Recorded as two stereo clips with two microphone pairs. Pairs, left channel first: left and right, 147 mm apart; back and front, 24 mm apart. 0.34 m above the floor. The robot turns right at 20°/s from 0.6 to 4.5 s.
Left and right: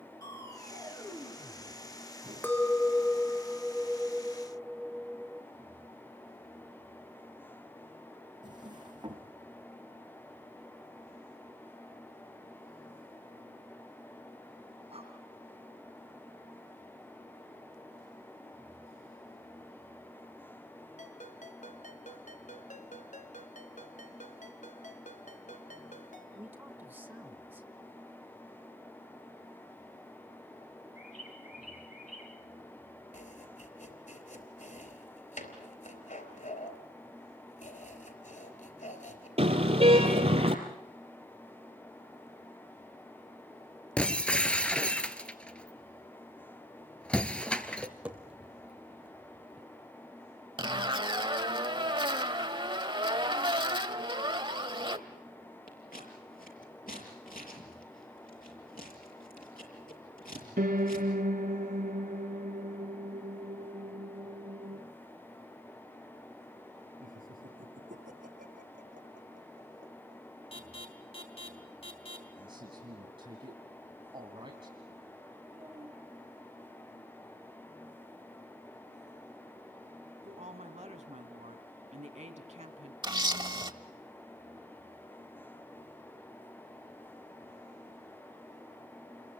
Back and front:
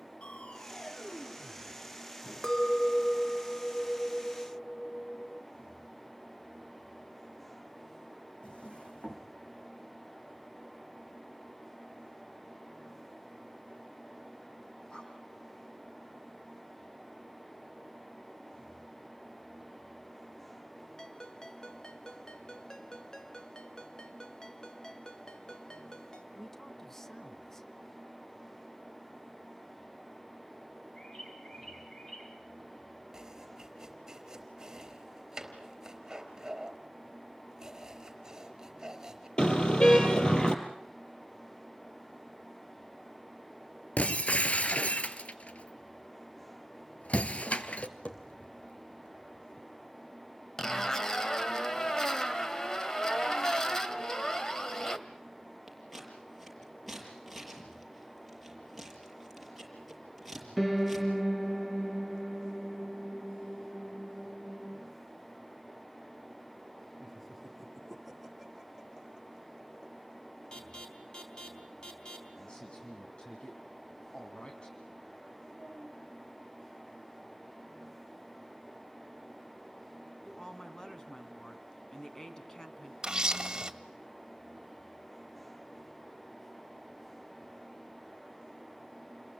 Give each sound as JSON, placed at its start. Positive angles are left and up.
{"t": 0.2, "sound": "crushing", "azimuth_deg": 155, "distance_m": 5.5}
{"t": 2.4, "sound": "a clink", "azimuth_deg": 150, "distance_m": 0.5}
{"t": 8.4, "sound": "a drawer", "azimuth_deg": -150, "distance_m": 6.0}
{"t": 14.9, "sound": "breathing", "azimuth_deg": -140, "distance_m": 8.5}
{"t": 21.0, "sound": "a ringtone", "azimuth_deg": 115, "distance_m": 1.7}
{"t": 26.4, "sound": "a man speaking", "azimuth_deg": -145, "distance_m": 1.1}
{"t": 31.0, "sound": "a bird", "azimuth_deg": 120, "distance_m": 7.5}
{"t": 33.1, "sound": "chopping", "azimuth_deg": 65, "distance_m": 4.0}
{"t": 39.4, "sound": "a car horn", "azimuth_deg": -135, "distance_m": 4.0}
{"t": 44.0, "sound": "breaking glass", "azimuth_deg": 170, "distance_m": 1.5}
{"t": 47.6, "sound": "tapping", "azimuth_deg": -170, "distance_m": 2.5}
{"t": 50.6, "sound": "a zipper", "azimuth_deg": -130, "distance_m": 1.6}
{"t": 55.7, "sound": "scissors", "azimuth_deg": 90, "distance_m": 6.0}
{"t": 60.6, "sound": "a piano", "azimuth_deg": -100, "distance_m": 1.5}
{"t": 67.0, "sound": "laughter", "azimuth_deg": -95, "distance_m": 5.0}
{"t": 70.5, "sound": "an alarm", "azimuth_deg": 130, "distance_m": 3.5}
{"t": 72.4, "sound": "a man speaking", "azimuth_deg": -145, "distance_m": 2.5}
{"t": 75.5, "sound": "a child speaking", "azimuth_deg": -170, "distance_m": 8.0}
{"t": 80.2, "sound": "a woman speaking", "azimuth_deg": -120, "distance_m": 2.5}
{"t": 83.0, "sound": "a camera shutter", "azimuth_deg": -45, "distance_m": 1.6}